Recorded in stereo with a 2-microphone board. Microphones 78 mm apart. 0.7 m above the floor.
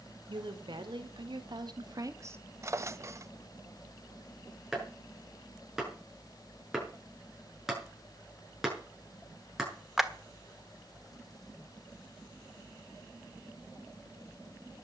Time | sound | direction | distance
0.3 | a woman speaking | 70° right (ahead or behind) | 3.5 m
2.6 | a drawer | 35° right (ahead or behind) | 0.7 m
4.7 | chopping | 5° right (ahead or behind) | 7.5 m
10.0 | a clap | 5° right (ahead or behind) | 1.3 m